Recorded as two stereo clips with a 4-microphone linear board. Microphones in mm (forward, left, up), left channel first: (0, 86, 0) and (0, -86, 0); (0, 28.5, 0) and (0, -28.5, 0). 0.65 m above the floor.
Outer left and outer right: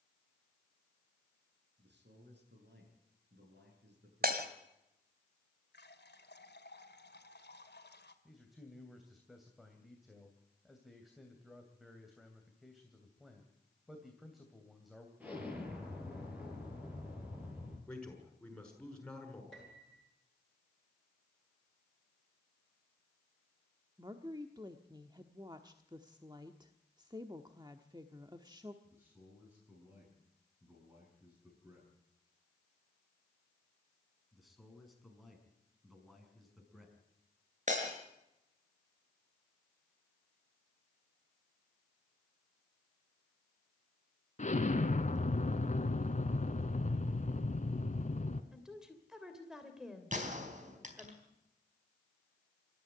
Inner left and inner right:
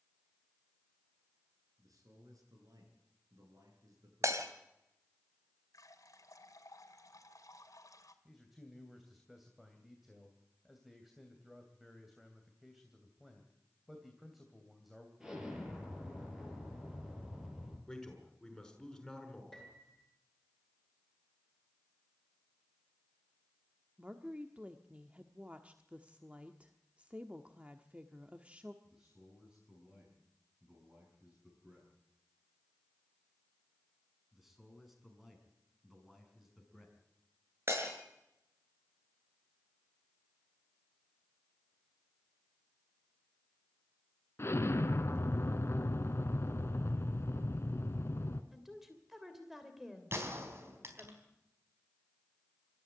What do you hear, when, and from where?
1.8 s a man speaking: 80° right, 8 m; by 4.4 s 85° right, 8 m
4.2 s breaking glass: 60° right (ahead or behind), 2.5 m
5.7 s a running tap: 75° left (ahead or behind), 2.0 m
8.2 s a man speaking: centre (ahead or behind), 2.5 m
15.2 s an explosion: 10° right (ahead or behind), 6.5 m
17.9 s a man speaking: 5° left (ahead or behind), 6.5 m
19.5 s a piano: centre (ahead or behind), 8 m
24.0 s a woman speaking: 25° right (ahead or behind), 1.2 m
28.8 s a man speaking: 15° right (ahead or behind), 7.5 m
34.3 s a man speaking: centre (ahead or behind), 6.5 m
37.7 s breaking glass: 45° right (ahead or behind), 6 m
44.4 s an explosion: 45° left (ahead or behind), 1.7 m
48.5 s a woman speaking: 5° right (ahead or behind), 2.5 m
50.1 s a gunshot: 45° right (ahead or behind), 4 m